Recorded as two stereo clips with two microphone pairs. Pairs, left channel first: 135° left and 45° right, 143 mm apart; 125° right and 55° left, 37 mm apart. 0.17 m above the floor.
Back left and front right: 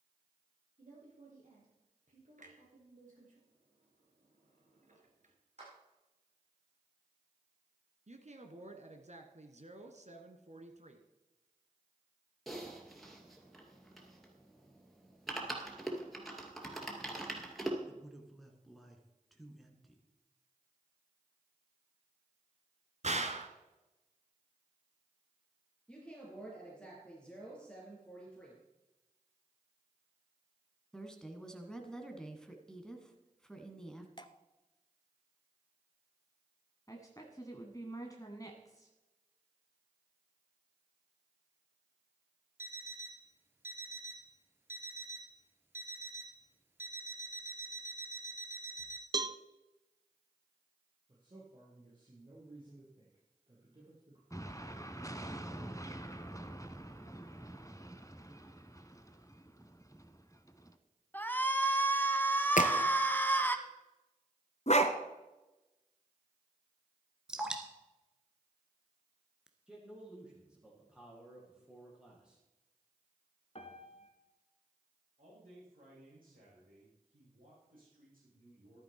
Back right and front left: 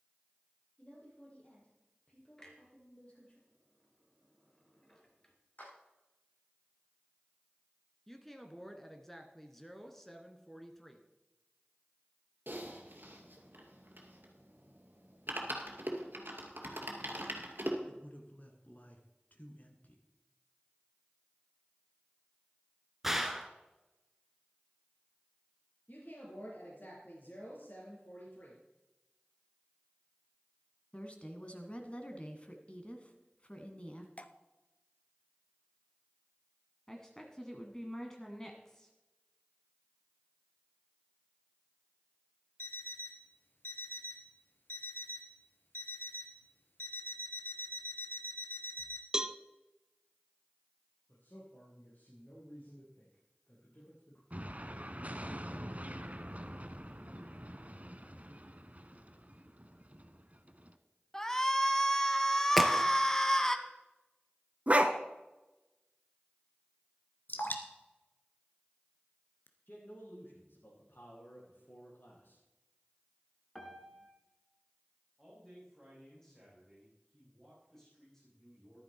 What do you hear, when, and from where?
0.8 s a woman speaking: 70° right, 6.5 m
2.4 s a clunk: 45° right, 2.5 m
5.6 s a clap: 85° right, 6.5 m
8.1 s a woman speaking: 40° right, 1.6 m
12.5 s typing on a keyboard: 45° left, 2 m
17.9 s a man speaking: 135° right, 2 m
23.0 s a gunshot: 20° right, 1.2 m
25.9 s a woman speaking: 145° right, 4 m
30.9 s a woman speaking: 140° right, 1.6 m
34.2 s dripping: 170° right, 0.6 m
36.9 s a woman speaking: 175° left, 1.2 m
42.6 s an alarm clock: 115° right, 1.1 m
49.1 s a cowbell: straight ahead, 0.5 m
51.1 s a man speaking: 100° right, 4 m
54.3 s an explosion: 75° left, 0.8 m
61.1 s a shout: 175° right, 1.0 m
62.6 s a crack: 150° left, 1.1 m
64.7 s a dog barking: 105° left, 1.0 m
67.3 s dripping: 130° right, 1.4 m
69.7 s a man speaking: 130° right, 6 m
73.5 s a piano: 160° left, 1.7 m
75.2 s a man speaking: 45° right, 7 m